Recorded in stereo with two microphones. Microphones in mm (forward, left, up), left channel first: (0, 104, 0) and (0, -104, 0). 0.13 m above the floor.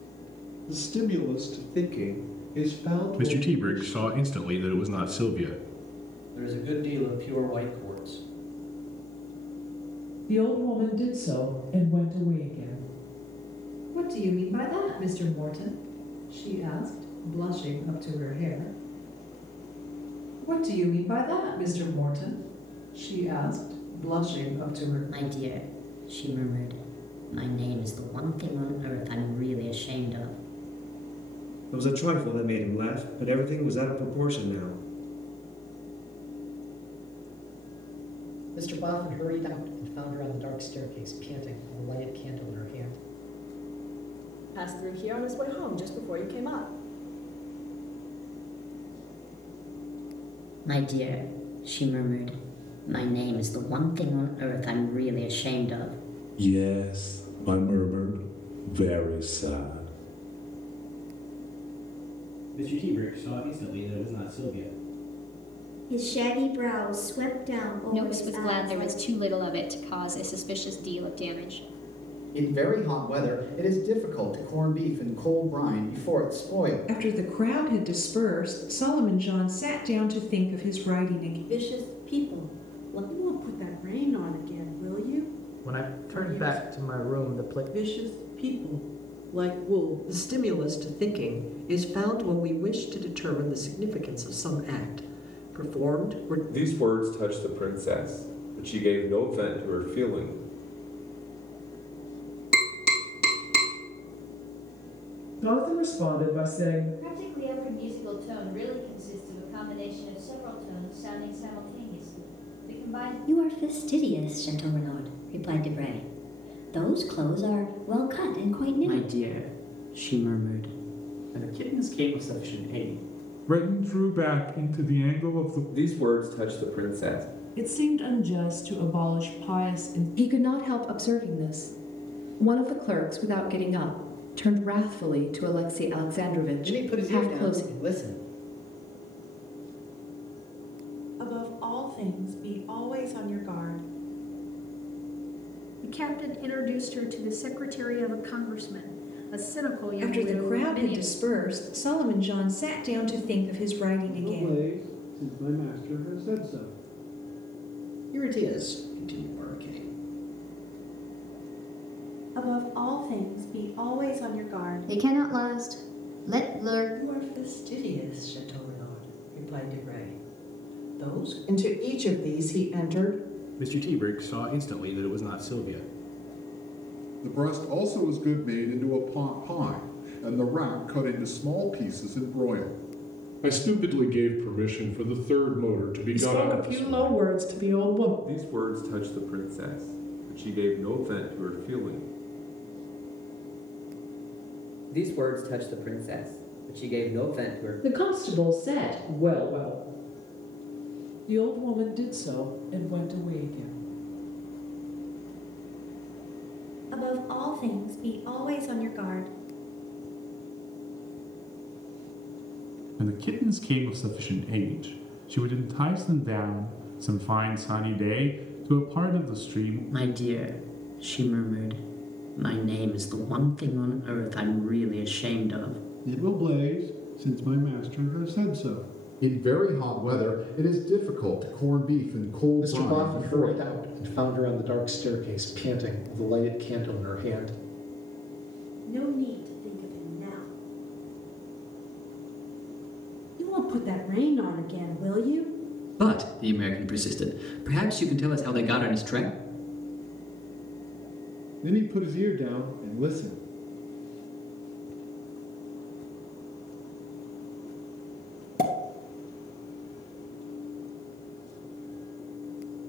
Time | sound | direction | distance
0.7 | a man speaking | 25° left (ahead or behind) | 1.9 m
3.2 | a man speaking | 5° right (ahead or behind) | 1.3 m
6.3 | a man speaking | 30° left (ahead or behind) | 4.5 m
10.3 | a woman speaking | 40° left (ahead or behind) | 3 m
13.9 | a woman speaking | 50° left (ahead or behind) | 3 m
20.4 | a woman speaking | 65° left (ahead or behind) | 5 m
25.1 | a woman speaking | 25° right (ahead or behind) | 2 m
31.7 | a man speaking | 30° left (ahead or behind) | 1.8 m
38.5 | a man speaking | 45° left (ahead or behind) | 3.5 m
44.5 | a woman speaking | 20° left (ahead or behind) | 2.5 m
50.6 | a woman speaking | 60° left (ahead or behind) | 2 m
56.4 | a man speaking | 40° left (ahead or behind) | 2 m
62.6 | a man speaking | 35° left (ahead or behind) | 3.5 m
65.9 | a woman speaking | 30° left (ahead or behind) | 3.5 m
67.9 | a woman speaking | 30° left (ahead or behind) | 1.2 m
72.3 | a man speaking | 30° left (ahead or behind) | 4 m
76.9 | a woman speaking | 45° left (ahead or behind) | 2.5 m
81.5 | a woman speaking | 35° left (ahead or behind) | 4 m
83.1 | a woman speaking | 60° left (ahead or behind) | 3 m
85.7 | a man speaking | 15° left (ahead or behind) | 1.1 m
87.7 | a woman speaking | centre (ahead or behind) | 1.4 m
90.1 | a man speaking | 5° right (ahead or behind) | 1.8 m
96.5 | a man speaking | 45° left (ahead or behind) | 4 m
102.5 | tapping | 50° left (ahead or behind) | 4.5 m
105.4 | a woman speaking | 30° left (ahead or behind) | 3 m
107.0 | a woman speaking | 60° left (ahead or behind) | 4 m
113.3 | a woman speaking | 35° left (ahead or behind) | 3.5 m
118.8 | a woman speaking | 35° left (ahead or behind) | 2.5 m
121.3 | a man speaking | 65° left (ahead or behind) | 4.5 m
123.5 | a man speaking | 10° left (ahead or behind) | 1.4 m
125.7 | a man speaking | 70° left (ahead or behind) | 3.5 m
127.6 | a woman speaking | 35° left (ahead or behind) | 2.5 m
130.2 | a woman speaking | 45° left (ahead or behind) | 1.9 m
136.6 | a man speaking | 45° left (ahead or behind) | 3.5 m
141.2 | a woman speaking | 55° left (ahead or behind) | 3.5 m
145.8 | a woman speaking | 10° left (ahead or behind) | 1.7 m
150.0 | a woman speaking | 40° left (ahead or behind) | 3 m
154.1 | a man speaking | 25° left (ahead or behind) | 2.5 m
158.1 | a man speaking | 20° left (ahead or behind) | 2.5 m
162.3 | a woman speaking | 75° left (ahead or behind) | 4.5 m
164.9 | a woman speaking | 20° right (ahead or behind) | 1.1 m
166.9 | a woman speaking | 70° left (ahead or behind) | 5 m
171.5 | a woman speaking | 55° left (ahead or behind) | 4.5 m
173.6 | a man speaking | 15° left (ahead or behind) | 1.1 m
177.2 | a man speaking | 10° left (ahead or behind) | 2 m
183.4 | a man speaking | 45° left (ahead or behind) | 2.5 m
186.1 | a woman speaking | 20° right (ahead or behind) | 2 m
188.2 | a man speaking | 15° right (ahead or behind) | 1.4 m
194.9 | a man speaking | 55° left (ahead or behind) | 3 m
197.8 | a woman speaking | 60° left (ahead or behind) | 3 m
201.3 | a woman speaking | 70° left (ahead or behind) | 3 m
206.9 | a woman speaking | 35° left (ahead or behind) | 2.5 m
213.0 | a man speaking | 25° right (ahead or behind) | 1.3 m
219.9 | a woman speaking | centre (ahead or behind) | 1.6 m
226.1 | a man speaking | 25° right (ahead or behind) | 1.5 m
229.2 | a man speaking | 25° left (ahead or behind) | 1.3 m
232.6 | a man speaking | 70° left (ahead or behind) | 3.5 m
238.9 | a woman speaking | 50° left (ahead or behind) | 5 m
243.4 | a woman speaking | 70° left (ahead or behind) | 3.5 m
246.0 | a man speaking | 5° left (ahead or behind) | 1.9 m
251.6 | a man speaking | 35° right (ahead or behind) | 1.7 m
258.6 | a pop | 45° left (ahead or behind) | 2 m